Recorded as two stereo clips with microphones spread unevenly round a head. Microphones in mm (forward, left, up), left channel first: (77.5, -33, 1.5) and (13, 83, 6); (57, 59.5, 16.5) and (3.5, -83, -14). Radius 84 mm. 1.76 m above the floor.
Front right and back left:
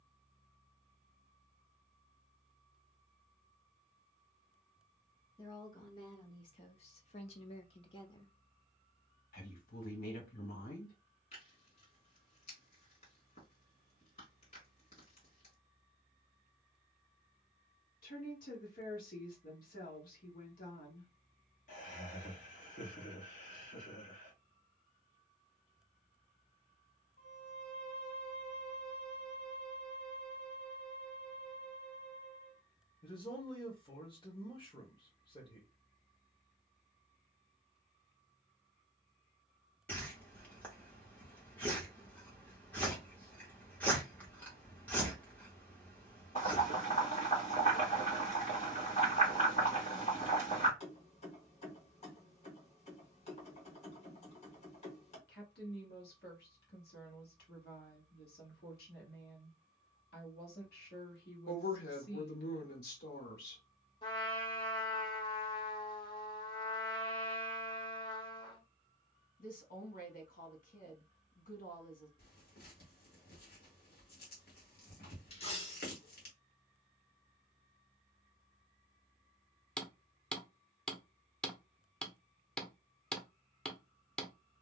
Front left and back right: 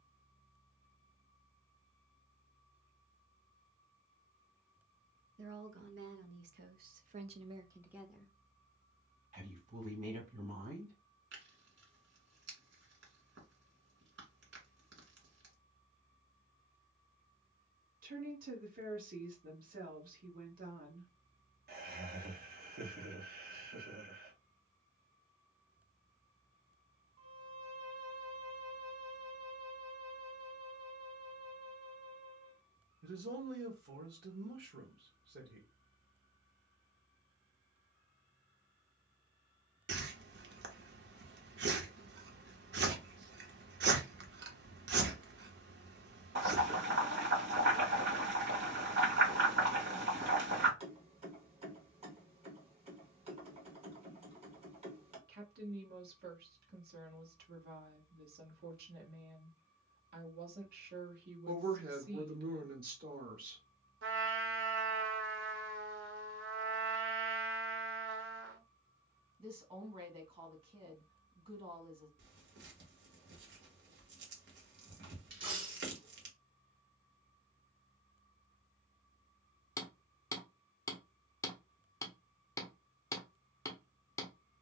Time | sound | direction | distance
5.4 | a woman speaking | 130° right | 1.2 m
9.3 | a woman speaking | 65° right | 1.8 m
11.3 | tearing paper | 115° right | 1.8 m
18.0 | a woman speaking | 80° right | 1.1 m
21.7 | laughter | 90° right | 1.1 m
27.2 | a violin | 105° right | 1.4 m
33.0 | a man speaking | 120° right | 1.1 m
39.9 | a whoosh | 145° right | 0.7 m
46.4 | boiling | 110° right | 1.6 m
50.8 | keys jangling | 65° right | 1.4 m
55.3 | a woman speaking | 85° right | 1.1 m
61.5 | a woman speaking | 80° right | 1.5 m
64.0 | a trumpet | 125° right | 0.9 m
69.4 | a woman speaking | 50° right | 1.4 m
72.2 | tearing paper | 105° right | 1.1 m
75.3 | a dropped coin | 55° right | 1.5 m
79.8 | hammering | 25° left | 0.8 m